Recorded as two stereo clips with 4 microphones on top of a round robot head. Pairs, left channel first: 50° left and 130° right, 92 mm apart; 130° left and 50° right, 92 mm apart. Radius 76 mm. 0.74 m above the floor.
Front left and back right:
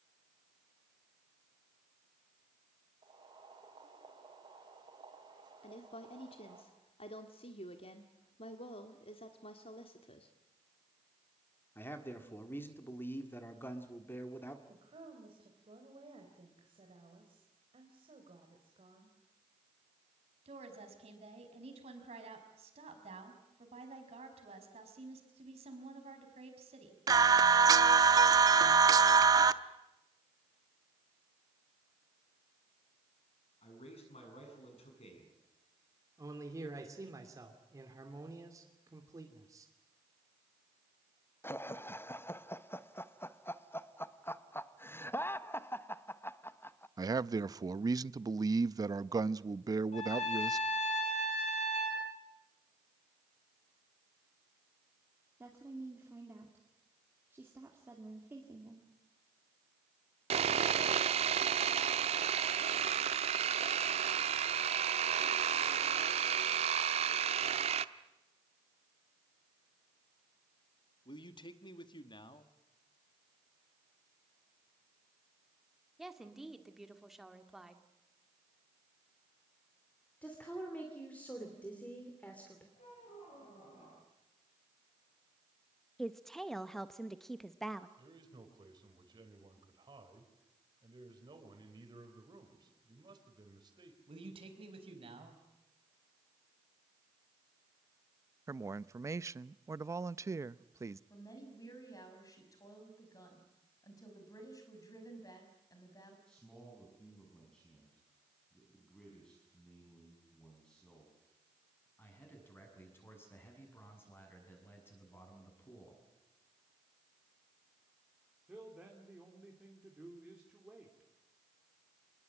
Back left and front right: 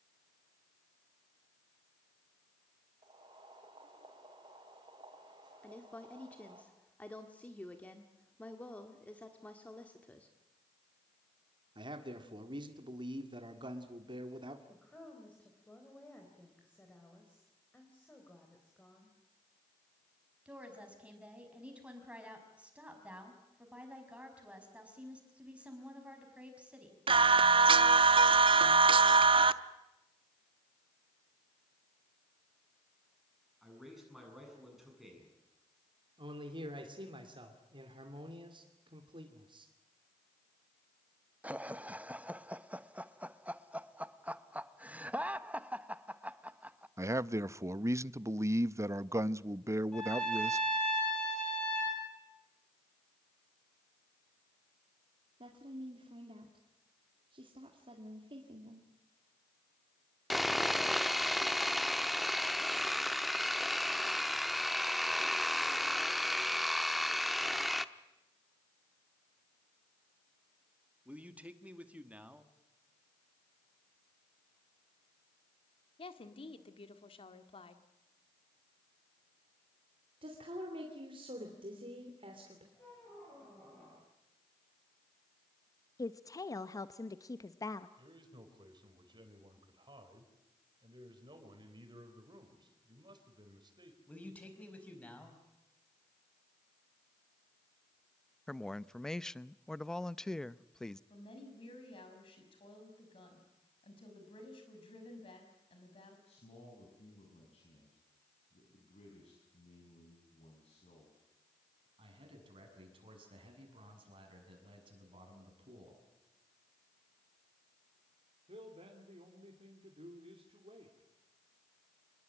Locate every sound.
3.0 s boiling: 90° right, 5 m
5.6 s a woman speaking: 55° left, 1.7 m
11.8 s a man speaking: 15° right, 1.8 m
14.7 s a woman speaking: 155° right, 4 m
20.4 s a woman speaking: 125° right, 5.5 m
27.1 s singing: 80° right, 0.7 m
33.6 s a man speaking: 40° left, 8 m
36.2 s a man speaking: 75° right, 2.5 m
41.4 s laughter: 10° left, 1.1 m
47.0 s a man speaking: 100° right, 0.6 m
49.9 s a trumpet: 50° left, 5.5 m
55.4 s a woman speaking: 65° right, 2.5 m
60.3 s sawing: 140° right, 0.7 m
71.0 s a man speaking: 25° left, 1.7 m
76.0 s a woman speaking: 145° left, 1.7 m
80.2 s a woman speaking: 25° right, 3 m
82.8 s a squeak: 65° left, 8.5 m
86.0 s a woman speaking: 135° left, 0.9 m
88.0 s a man speaking: 90° right, 4.5 m
94.1 s a man speaking: 155° right, 5 m
98.5 s a woman speaking: 150° right, 0.6 m
101.1 s a woman speaking: 100° left, 6 m
106.3 s a man speaking: 130° left, 5.5 m
112.0 s a man speaking: 20° right, 7 m
118.5 s a man speaking: 50° right, 3 m